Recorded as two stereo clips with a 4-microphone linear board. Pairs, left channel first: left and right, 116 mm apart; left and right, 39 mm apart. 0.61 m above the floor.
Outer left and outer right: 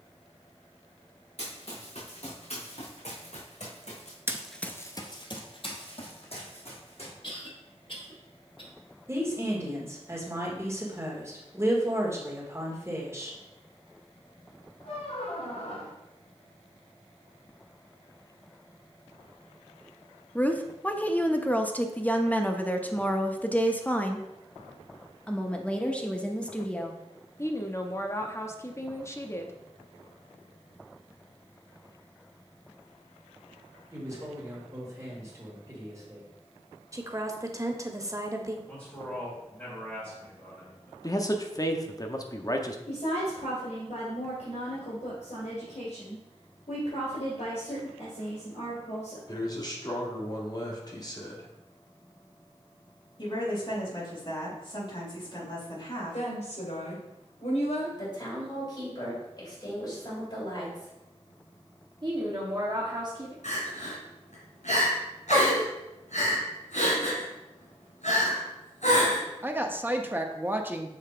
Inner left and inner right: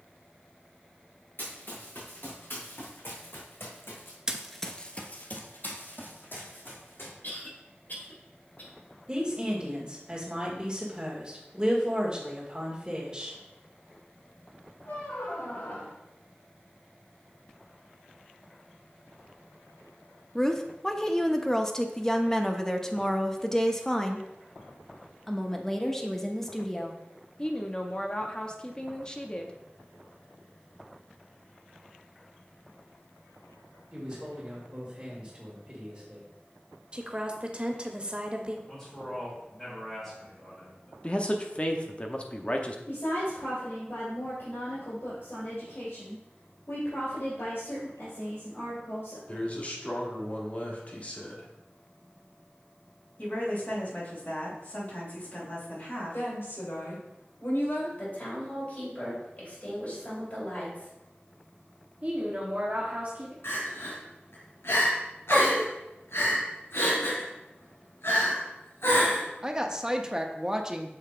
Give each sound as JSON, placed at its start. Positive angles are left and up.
{"t": 1.4, "sound": "running footsteps", "side_deg": 60, "distance_m": 3.0}
{"t": 4.3, "sound": "running footsteps", "side_deg": -20, "distance_m": 0.6}
{"t": 7.2, "sound": "a cough", "side_deg": 50, "distance_m": 1.7}
{"t": 9.1, "sound": "a woman speaking", "side_deg": -20, "distance_m": 1.9}
{"t": 14.8, "sound": "a squeak", "side_deg": 65, "distance_m": 1.8}
{"t": 20.4, "sound": "a woman speaking", "side_deg": 15, "distance_m": 0.6}
{"t": 25.3, "sound": "a woman speaking", "side_deg": 10, "distance_m": 0.8}
{"t": 27.4, "sound": "a woman speaking", "side_deg": 25, "distance_m": 0.6}
{"t": 33.9, "sound": "a man speaking", "side_deg": -25, "distance_m": 2.0}
{"t": 36.9, "sound": "a woman speaking", "side_deg": -25, "distance_m": 0.8}
{"t": 38.7, "sound": "a man speaking", "side_deg": 20, "distance_m": 2.0}
{"t": 41.0, "sound": "a man speaking", "side_deg": 30, "distance_m": 0.6}
{"t": 42.9, "sound": "a woman speaking", "side_deg": 70, "distance_m": 2.5}
{"t": 49.3, "sound": "a man speaking", "side_deg": 35, "distance_m": 1.4}
{"t": 53.2, "sound": "a woman speaking", "side_deg": 45, "distance_m": 3.0}
{"t": 56.1, "sound": "a woman speaking", "side_deg": 70, "distance_m": 2.5}
{"t": 58.0, "sound": "a woman speaking", "side_deg": 40, "distance_m": 3.0}
{"t": 62.0, "sound": "a woman speaking", "side_deg": -40, "distance_m": 1.3}
{"t": 63.4, "sound": "crying", "side_deg": 85, "distance_m": 3.0}
{"t": 69.4, "sound": "a woman speaking", "side_deg": -15, "distance_m": 0.6}